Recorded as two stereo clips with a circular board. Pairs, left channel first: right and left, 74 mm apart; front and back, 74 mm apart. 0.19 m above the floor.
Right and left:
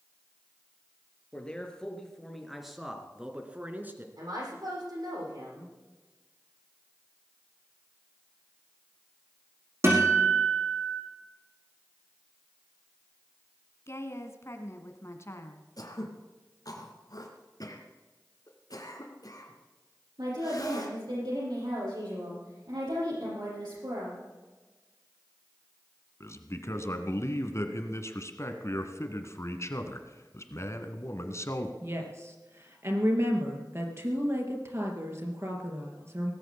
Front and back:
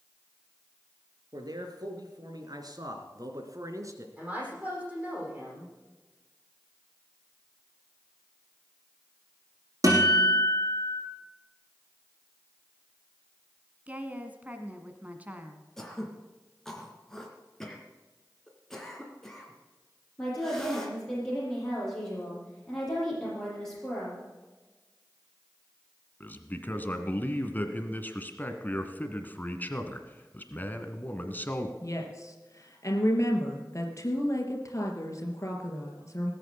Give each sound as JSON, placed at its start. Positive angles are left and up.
{"t": 1.3, "sound": "a man speaking", "azimuth_deg": -165, "distance_m": 3.0}
{"t": 4.2, "sound": "a woman speaking", "azimuth_deg": 110, "distance_m": 9.5}
{"t": 9.8, "sound": "a guitar", "azimuth_deg": 140, "distance_m": 5.5}
{"t": 13.9, "sound": "a woman speaking", "azimuth_deg": -120, "distance_m": 1.8}
{"t": 15.8, "sound": "throat clearing", "azimuth_deg": -85, "distance_m": 3.0}
{"t": 20.2, "sound": "a woman speaking", "azimuth_deg": 80, "distance_m": 7.0}
{"t": 26.2, "sound": "a man speaking", "azimuth_deg": -60, "distance_m": 1.8}
{"t": 31.8, "sound": "a woman speaking", "azimuth_deg": 45, "distance_m": 3.5}